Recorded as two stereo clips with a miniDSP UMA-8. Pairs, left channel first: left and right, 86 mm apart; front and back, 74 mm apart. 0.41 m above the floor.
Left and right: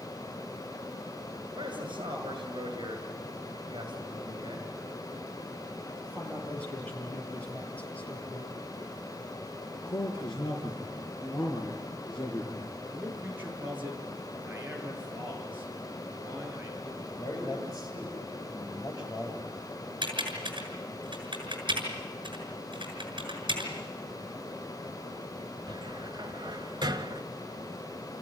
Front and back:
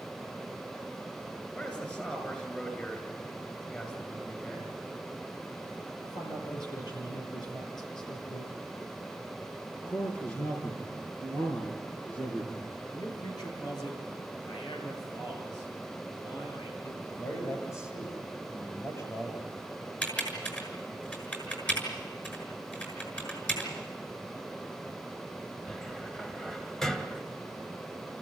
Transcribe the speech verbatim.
Where is the saw person wrote your gas here? Find out what description of these facts and stuff. Cold is nothing. Warmer is everything. What if future calls it Niagara Falls? Right, that's much harder.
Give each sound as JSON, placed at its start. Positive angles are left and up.
{"t": 1.5, "sound": "a man speaking", "azimuth_deg": -70, "distance_m": 7.0}
{"t": 6.0, "sound": "a man speaking", "azimuth_deg": 20, "distance_m": 7.0}
{"t": 9.8, "sound": "a man speaking", "azimuth_deg": 50, "distance_m": 5.0}
{"t": 12.9, "sound": "a man speaking", "azimuth_deg": -25, "distance_m": 7.0}
{"t": 16.8, "sound": "a man speaking", "azimuth_deg": 45, "distance_m": 8.5}
{"t": 20.0, "sound": "typing on a keyboard", "azimuth_deg": -70, "distance_m": 6.0}
{"t": 25.7, "sound": "a cupboard door", "azimuth_deg": -80, "distance_m": 1.2}